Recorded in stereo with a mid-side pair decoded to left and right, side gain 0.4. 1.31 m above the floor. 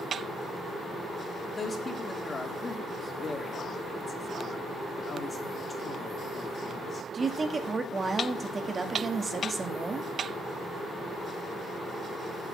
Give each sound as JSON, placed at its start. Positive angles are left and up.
{"t": 1.6, "sound": "a man speaking", "azimuth_deg": 35, "distance_m": 4.0}
{"t": 7.1, "sound": "a woman speaking", "azimuth_deg": -35, "distance_m": 2.0}